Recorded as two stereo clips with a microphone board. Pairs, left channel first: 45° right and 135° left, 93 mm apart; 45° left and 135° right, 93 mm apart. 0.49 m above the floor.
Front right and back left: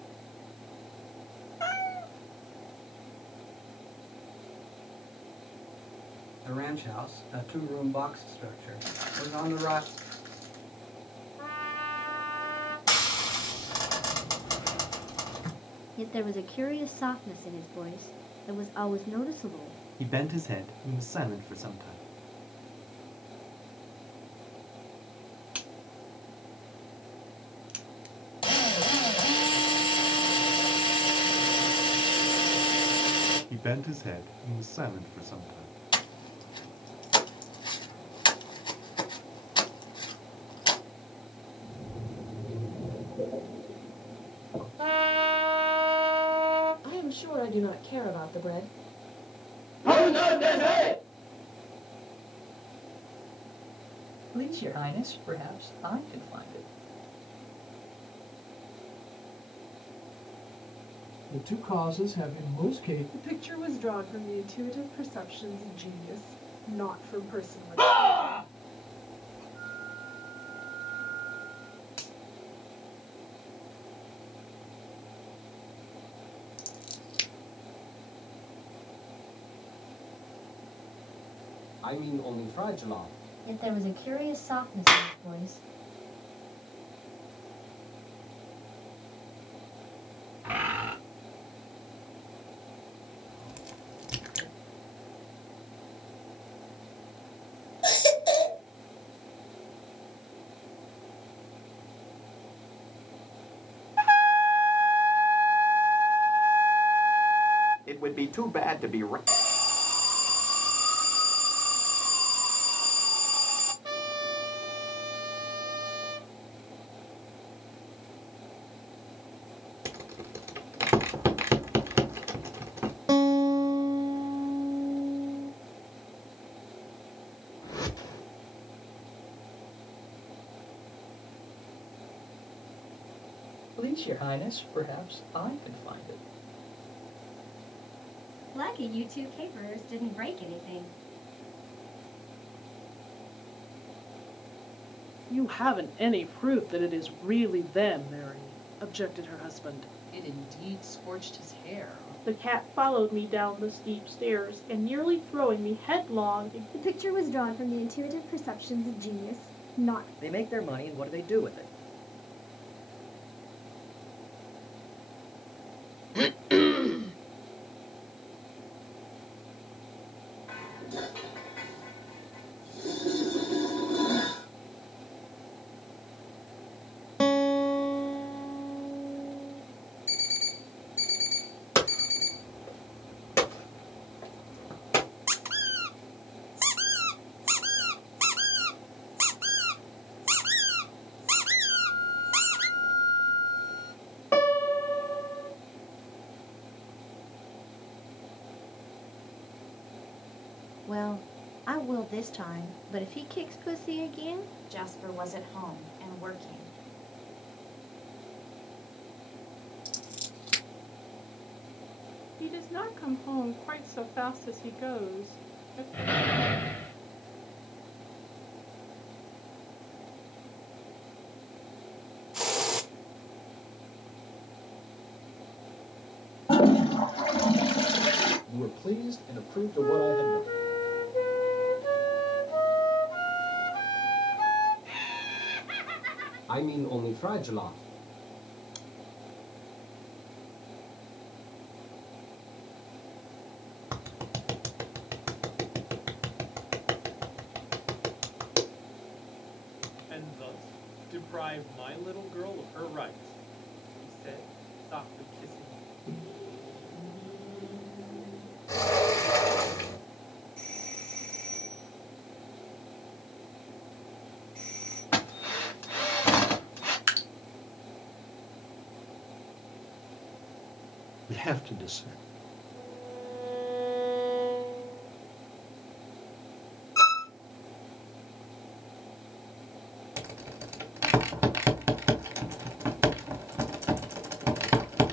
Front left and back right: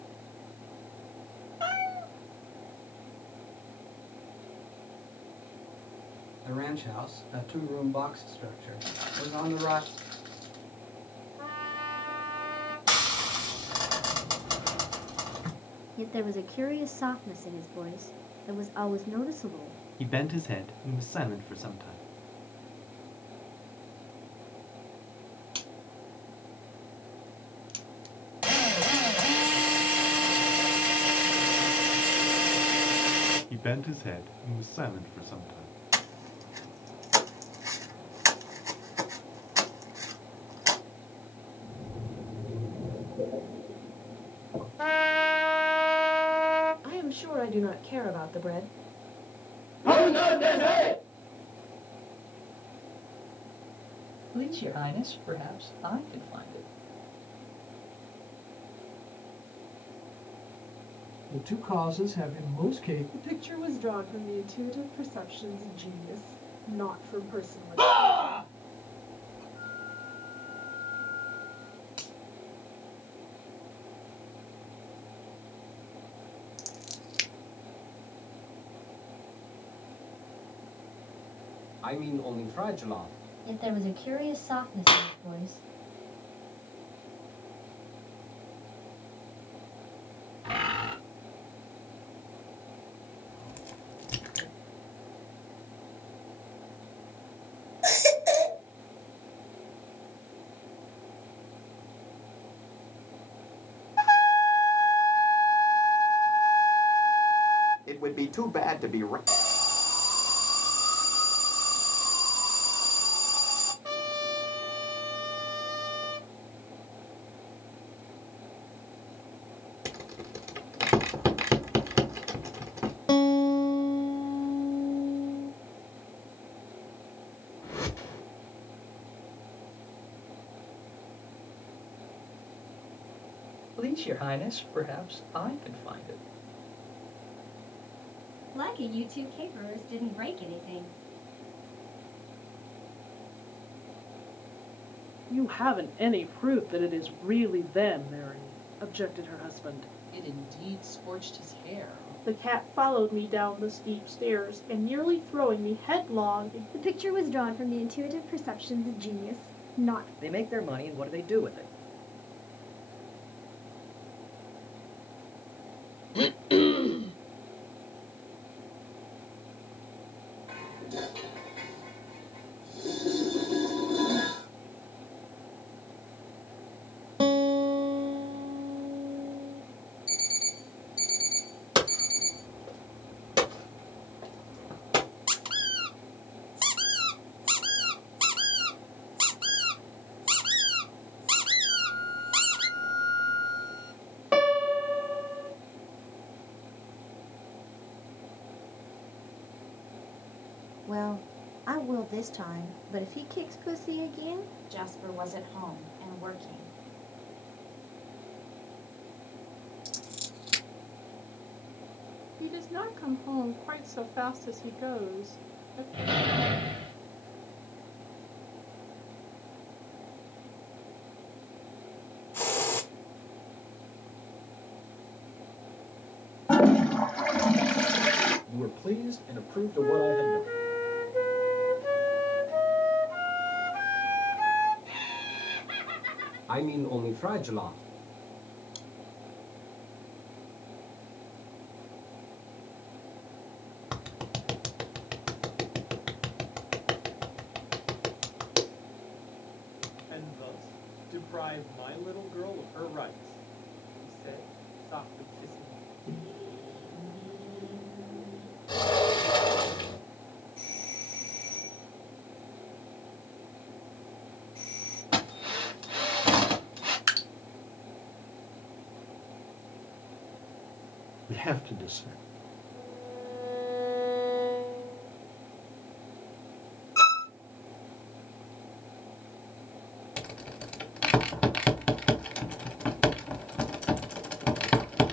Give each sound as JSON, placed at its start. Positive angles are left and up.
{"t": 1.6, "sound": "a cat meowing", "azimuth_deg": -100, "distance_m": 0.8}
{"t": 6.5, "sound": "a man speaking", "azimuth_deg": -160, "distance_m": 3.0}
{"t": 8.8, "sound": "crumpling", "azimuth_deg": -165, "distance_m": 3.0}
{"t": 11.4, "sound": "a trumpet", "azimuth_deg": -110, "distance_m": 1.6}
{"t": 12.9, "sound": "frying", "azimuth_deg": -95, "distance_m": 3.0}
{"t": 16.0, "sound": "a woman speaking", "azimuth_deg": -105, "distance_m": 0.8}
{"t": 20.0, "sound": "a man speaking", "azimuth_deg": 110, "distance_m": 1.0}
{"t": 25.6, "sound": "a crack", "azimuth_deg": -150, "distance_m": 0.7}
{"t": 28.4, "sound": "a drill", "azimuth_deg": -60, "distance_m": 2.5}
{"t": 33.5, "sound": "a man speaking", "azimuth_deg": 100, "distance_m": 0.9}
{"t": 35.9, "sound": "breathing", "azimuth_deg": -80, "distance_m": 0.9}
{"t": 41.6, "sound": "a splash", "azimuth_deg": -125, "distance_m": 2.5}
{"t": 44.8, "sound": "a trumpet", "azimuth_deg": 130, "distance_m": 0.6}
{"t": 46.8, "sound": "a woman speaking", "azimuth_deg": -65, "distance_m": 1.8}
{"t": 49.9, "sound": "a shout", "azimuth_deg": 10, "distance_m": 0.7}
{"t": 54.3, "sound": "a man speaking", "azimuth_deg": -170, "distance_m": 2.5}
{"t": 61.3, "sound": "a man speaking", "azimuth_deg": -60, "distance_m": 3.5}
{"t": 63.1, "sound": "a woman speaking", "azimuth_deg": -130, "distance_m": 2.5}
{"t": 67.8, "sound": "a scream", "azimuth_deg": -115, "distance_m": 4.0}
{"t": 69.5, "sound": "a flute", "azimuth_deg": -125, "distance_m": 3.5}
{"t": 72.0, "sound": "a finger snap", "azimuth_deg": -105, "distance_m": 3.5}
{"t": 76.6, "sound": "scissors", "azimuth_deg": -45, "distance_m": 1.3}
{"t": 81.8, "sound": "a man speaking", "azimuth_deg": -60, "distance_m": 3.0}
{"t": 83.5, "sound": "a woman speaking", "azimuth_deg": -165, "distance_m": 3.0}
{"t": 84.9, "sound": "a clap", "azimuth_deg": 40, "distance_m": 1.2}
{"t": 90.4, "sound": "a bird", "azimuth_deg": -155, "distance_m": 1.9}
{"t": 93.3, "sound": "a crack", "azimuth_deg": 75, "distance_m": 1.0}
{"t": 97.8, "sound": "a baby crying", "azimuth_deg": -75, "distance_m": 1.2}
{"t": 104.0, "sound": "a trumpet", "azimuth_deg": 75, "distance_m": 0.5}
{"t": 107.9, "sound": "a man speaking", "azimuth_deg": 15, "distance_m": 1.1}
{"t": 109.3, "sound": "an alarm", "azimuth_deg": 25, "distance_m": 1.4}
{"t": 113.8, "sound": "a trumpet", "azimuth_deg": 175, "distance_m": 1.3}
{"t": 119.8, "sound": "a rattle", "azimuth_deg": -175, "distance_m": 1.0}
{"t": 123.1, "sound": "a guitar", "azimuth_deg": 85, "distance_m": 0.6}
{"t": 127.6, "sound": "a whoosh", "azimuth_deg": -10, "distance_m": 1.5}
{"t": 133.8, "sound": "a man speaking", "azimuth_deg": -55, "distance_m": 2.5}
{"t": 138.5, "sound": "a woman speaking", "azimuth_deg": -130, "distance_m": 4.0}
{"t": 145.3, "sound": "a woman speaking", "azimuth_deg": -135, "distance_m": 0.8}
{"t": 150.1, "sound": "a woman speaking", "azimuth_deg": -135, "distance_m": 2.0}
{"t": 152.3, "sound": "a woman speaking", "azimuth_deg": -165, "distance_m": 1.1}
{"t": 156.7, "sound": "a woman speaking", "azimuth_deg": -70, "distance_m": 0.8}
{"t": 160.2, "sound": "a man speaking", "azimuth_deg": -90, "distance_m": 0.8}
{"t": 166.2, "sound": "throat clearing", "azimuth_deg": 40, "distance_m": 0.7}
{"t": 170.5, "sound": "dishes clattering", "azimuth_deg": -115, "distance_m": 3.5}
{"t": 177.2, "sound": "a guitar", "azimuth_deg": -125, "distance_m": 0.8}
{"t": 180.1, "sound": "an alarm clock", "azimuth_deg": -115, "distance_m": 3.5}
{"t": 181.8, "sound": "hammering", "azimuth_deg": -105, "distance_m": 2.0}
{"t": 185.3, "sound": "a squeak", "azimuth_deg": -160, "distance_m": 0.8}
{"t": 191.7, "sound": "a flute", "azimuth_deg": 0, "distance_m": 0.9}
{"t": 194.3, "sound": "a piano", "azimuth_deg": -75, "distance_m": 0.7}
{"t": 200.9, "sound": "a woman speaking", "azimuth_deg": -120, "distance_m": 0.8}
{"t": 204.7, "sound": "a woman speaking", "azimuth_deg": -135, "distance_m": 2.0}
{"t": 209.8, "sound": "scissors", "azimuth_deg": -120, "distance_m": 3.0}
{"t": 212.4, "sound": "a woman speaking", "azimuth_deg": -105, "distance_m": 0.9}
{"t": 215.9, "sound": "a door slam", "azimuth_deg": -115, "distance_m": 1.5}
{"t": 222.3, "sound": "a hiss", "azimuth_deg": 60, "distance_m": 0.7}
{"t": 226.5, "sound": "a toilet flushing", "azimuth_deg": -35, "distance_m": 1.1}
{"t": 228.5, "sound": "a man speaking", "azimuth_deg": -70, "distance_m": 2.0}
{"t": 229.8, "sound": "a flute", "azimuth_deg": -75, "distance_m": 2.5}
{"t": 234.8, "sound": "laughter", "azimuth_deg": -135, "distance_m": 3.0}
{"t": 236.5, "sound": "a man speaking", "azimuth_deg": -70, "distance_m": 1.3}
{"t": 238.8, "sound": "chewing", "azimuth_deg": 40, "distance_m": 0.9}
{"t": 243.9, "sound": "a clap", "azimuth_deg": 155, "distance_m": 1.1}
{"t": 250.1, "sound": "a woman speaking", "azimuth_deg": 35, "distance_m": 1.4}
{"t": 256.1, "sound": "a microwave", "azimuth_deg": -120, "distance_m": 3.5}
{"t": 258.7, "sound": "a sliding door", "azimuth_deg": 5, "distance_m": 1.2}
{"t": 260.6, "sound": "a doorbell", "azimuth_deg": -125, "distance_m": 3.5}
{"t": 265.1, "sound": "a drill", "azimuth_deg": -115, "distance_m": 2.5}
{"t": 267.1, "sound": "dripping", "azimuth_deg": -175, "distance_m": 1.7}
{"t": 271.3, "sound": "a man speaking", "azimuth_deg": -135, "distance_m": 0.9}
{"t": 272.7, "sound": "a violin", "azimuth_deg": -100, "distance_m": 3.5}
{"t": 277.0, "sound": "a violin", "azimuth_deg": -5, "distance_m": 1.0}
{"t": 280.2, "sound": "a rattle", "azimuth_deg": 110, "distance_m": 1.0}